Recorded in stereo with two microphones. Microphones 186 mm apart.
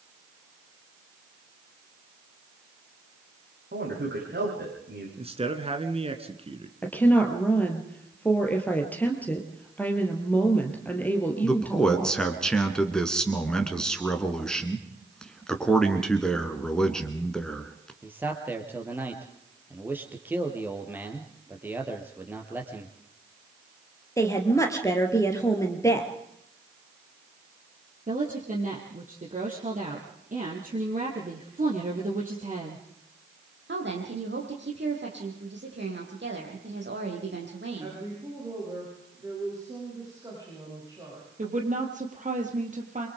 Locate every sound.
3.7 s a man speaking: 65° right (ahead or behind), 9.5 m
5.2 s a man speaking: 30° right (ahead or behind), 2.0 m
6.8 s a woman speaking: 10° left (ahead or behind), 3.5 m
11.4 s a man speaking: 5° left (ahead or behind), 2 m
18.0 s a man speaking: 10° right (ahead or behind), 3.5 m
24.2 s a woman speaking: 15° left (ahead or behind), 3 m
28.1 s a woman speaking: 40° right (ahead or behind), 4 m
33.7 s a woman speaking: 65° right (ahead or behind), 6 m
37.8 s a woman speaking: 20° right (ahead or behind), 9.5 m
41.4 s a woman speaking: 40° right (ahead or behind), 4 m